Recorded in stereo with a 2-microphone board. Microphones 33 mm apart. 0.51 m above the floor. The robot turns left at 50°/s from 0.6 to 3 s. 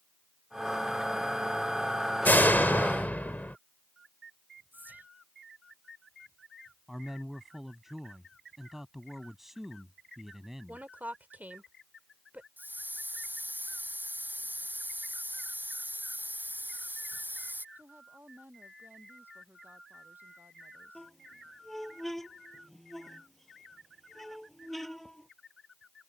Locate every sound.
2.2 s a door slam: 105° left; by 3.6 s 65° left
4.7 s whispering: 70° right (ahead or behind)
6.9 s a man speaking: 10° right (ahead or behind)
10.7 s a woman speaking: 55° right (ahead or behind)
12.6 s a hiss: 65° right (ahead or behind)
17.8 s a woman speaking: 65° right (ahead or behind)
20.9 s a squeak: 10° left (ahead or behind)